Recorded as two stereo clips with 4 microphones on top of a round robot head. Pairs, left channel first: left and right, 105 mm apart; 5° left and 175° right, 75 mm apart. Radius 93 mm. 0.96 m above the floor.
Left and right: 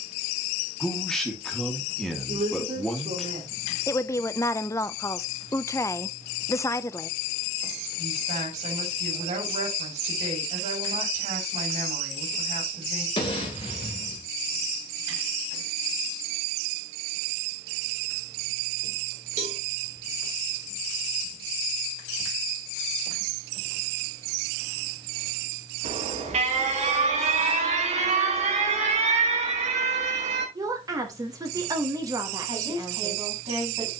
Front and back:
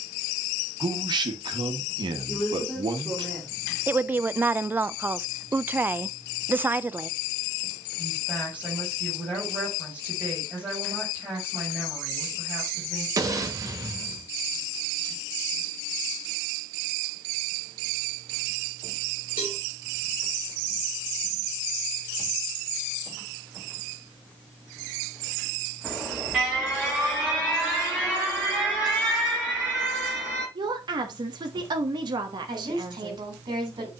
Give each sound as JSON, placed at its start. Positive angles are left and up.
{"t": 0.8, "sound": "a man speaking", "azimuth_deg": 175, "distance_m": 1.7}
{"t": 2.3, "sound": "a woman speaking", "azimuth_deg": -85, "distance_m": 3.0}
{"t": 3.9, "sound": "a woman speaking", "azimuth_deg": 135, "distance_m": 0.5}
{"t": 8.0, "sound": "a woman speaking", "azimuth_deg": -100, "distance_m": 5.5}
{"t": 13.2, "sound": "an explosion", "azimuth_deg": 140, "distance_m": 1.5}
{"t": 19.4, "sound": "a cowbell", "azimuth_deg": -105, "distance_m": 3.5}
{"t": 25.8, "sound": "an alarm", "azimuth_deg": -100, "distance_m": 5.0}
{"t": 30.6, "sound": "a woman speaking", "azimuth_deg": -150, "distance_m": 1.0}
{"t": 32.5, "sound": "a woman speaking", "azimuth_deg": -140, "distance_m": 3.5}